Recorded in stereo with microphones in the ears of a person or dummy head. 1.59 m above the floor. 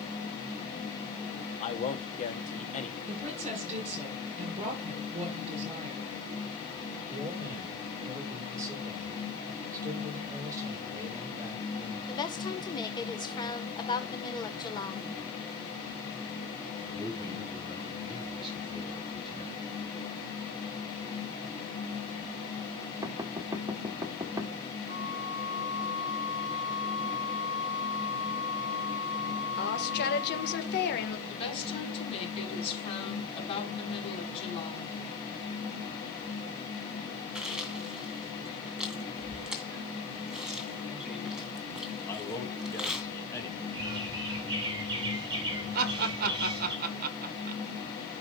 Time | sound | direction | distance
1.6 | a man speaking | 40° left (ahead or behind) | 1.1 m
3.1 | a woman speaking | 35° right (ahead or behind) | 5 m
7.1 | a man speaking | 15° right (ahead or behind) | 8 m
12.1 | a woman speaking | 25° left (ahead or behind) | 1.5 m
16.9 | a man speaking | 25° right (ahead or behind) | 9 m
23.0 | knocking | 20° right (ahead or behind) | 1.2 m
24.9 | a flute | 30° right (ahead or behind) | 4 m
29.6 | a woman speaking | 60° left (ahead or behind) | 1.8 m
31.3 | a woman speaking | 35° left (ahead or behind) | 5 m
37.4 | chewing | 5° right (ahead or behind) | 2.5 m
42.1 | a man speaking | 15° left (ahead or behind) | 3 m
43.7 | a bird | 25° right (ahead or behind) | 4 m
45.8 | laughter | 50° right (ahead or behind) | 1.7 m